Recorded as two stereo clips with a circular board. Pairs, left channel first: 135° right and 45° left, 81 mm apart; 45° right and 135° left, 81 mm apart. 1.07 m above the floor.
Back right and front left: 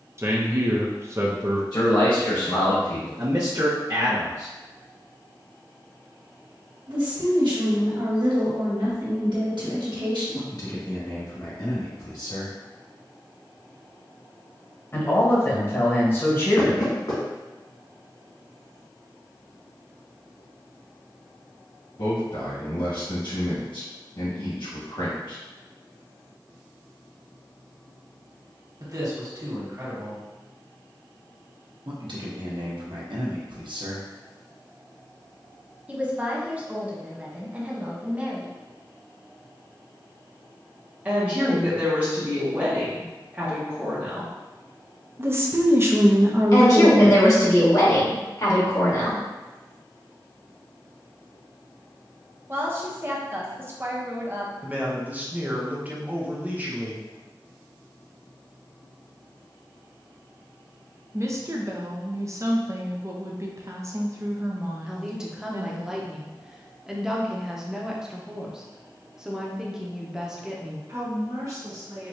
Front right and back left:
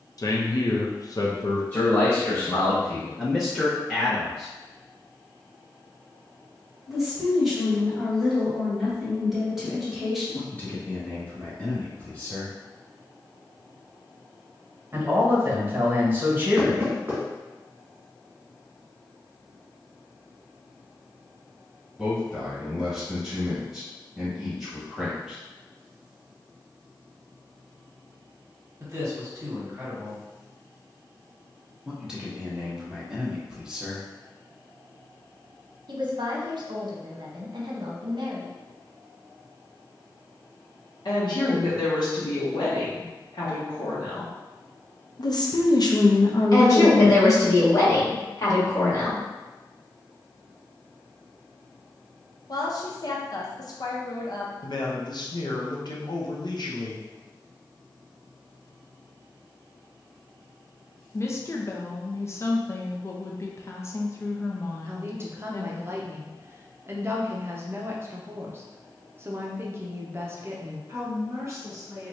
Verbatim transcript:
Same here, said Bert. Sir Leicester smiled appeal. Uh, Mister Adams. The Spanish women are little or nothing indebted to education. Looking to give me a name for my enemy, please, sir. And all of them fell in so cheerily. Both died in less than two minutes, and each with cramps. But this was too incredible. Looking to give me a name for my enemy, please, sir. He was five years older than Levin and had long been married. And hearing that there was to be a wedding, added Coronel. The Spanish women are little. And hearing that there was to be a wedding, added Coronel. While she sat thus, a squire rode up. The man with the sneer looked him over leisurely. Mister Bell knew something of what would be passing through her mind. I'll need to come like lightning, and Duncan has no extra horse, so I'm thinking you'd best get me. How mercilessly it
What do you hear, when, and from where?
0.2 s a man speaking: 10° right, 0.7 m
1.7 s a man speaking: 110° right, 1.0 m
3.2 s a man speaking: 35° left, 1.0 m
6.9 s a woman speaking: 50° left, 1.4 m
10.3 s a man speaking: 110° right, 1.6 m
14.9 s a man speaking: straight behind, 1.0 m
16.6 s knocking: 160° right, 1.3 m
22.0 s a man speaking: 140° right, 1.6 m
28.8 s a man speaking: 85° left, 1.3 m
31.9 s a man speaking: 55° left, 1.0 m
35.9 s a woman speaking: 115° left, 0.8 m
41.0 s a woman speaking: 25° right, 0.8 m
45.2 s a woman speaking: 15° right, 0.6 m
46.5 s a woman speaking: 90° right, 1.5 m
52.5 s a woman speaking: 15° right, 0.8 m
54.6 s a man speaking: 25° right, 0.8 m
61.1 s a woman speaking: straight ahead, 0.6 m
64.9 s a woman speaking: 120° left, 0.6 m
70.9 s a woman speaking: 85° left, 1.4 m